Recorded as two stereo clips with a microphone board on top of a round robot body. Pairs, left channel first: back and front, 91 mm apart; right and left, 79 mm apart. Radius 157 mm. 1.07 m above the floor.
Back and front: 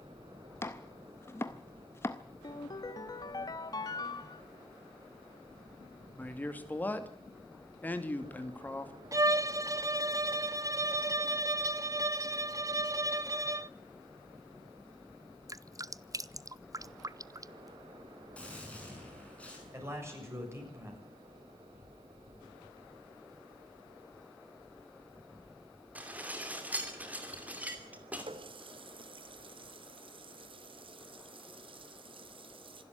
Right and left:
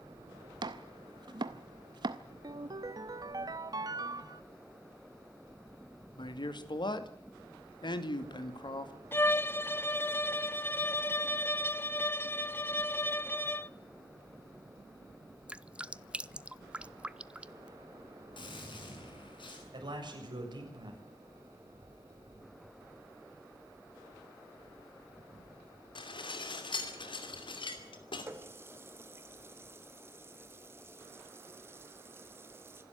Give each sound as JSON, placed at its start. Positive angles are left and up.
{"t": 0.6, "sound": "chopping", "azimuth_deg": 115, "distance_m": 0.5}
{"t": 2.4, "sound": "a ringtone", "azimuth_deg": 130, "distance_m": 1.0}
{"t": 6.2, "sound": "a man speaking", "azimuth_deg": -110, "distance_m": 2.5}
{"t": 9.1, "sound": "a violin", "azimuth_deg": -40, "distance_m": 0.8}
{"t": 15.5, "sound": "dripping", "azimuth_deg": 25, "distance_m": 0.8}
{"t": 18.4, "sound": "a gunshot", "azimuth_deg": -100, "distance_m": 6.5}
{"t": 19.7, "sound": "a man speaking", "azimuth_deg": 65, "distance_m": 7.5}
{"t": 25.9, "sound": "dishes clattering", "azimuth_deg": -75, "distance_m": 2.5}
{"t": 28.3, "sound": "a running tap", "azimuth_deg": 30, "distance_m": 1.3}